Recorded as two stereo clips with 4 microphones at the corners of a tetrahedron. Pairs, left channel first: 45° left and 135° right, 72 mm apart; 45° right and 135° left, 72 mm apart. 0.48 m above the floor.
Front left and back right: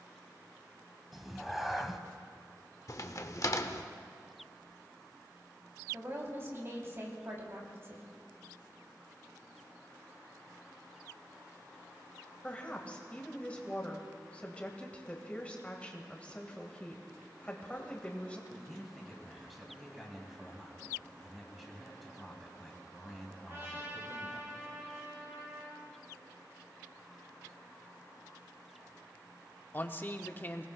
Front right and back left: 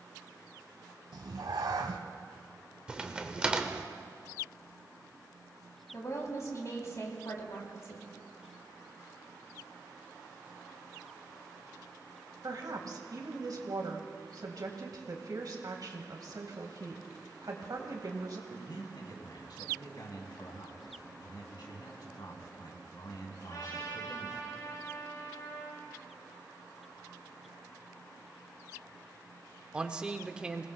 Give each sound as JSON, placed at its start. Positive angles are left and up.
{"t": 1.1, "sound": "a cat meowing", "azimuth_deg": 135, "distance_m": 1.1}
{"t": 2.9, "sound": "a crack", "azimuth_deg": 65, "distance_m": 0.9}
{"t": 5.9, "sound": "a woman speaking", "azimuth_deg": -85, "distance_m": 3.5}
{"t": 12.4, "sound": "a woman speaking", "azimuth_deg": 115, "distance_m": 2.0}
{"t": 18.5, "sound": "a man speaking", "azimuth_deg": -45, "distance_m": 3.0}
{"t": 23.4, "sound": "a trumpet", "azimuth_deg": -80, "distance_m": 8.0}
{"t": 29.7, "sound": "a man speaking", "azimuth_deg": 70, "distance_m": 0.9}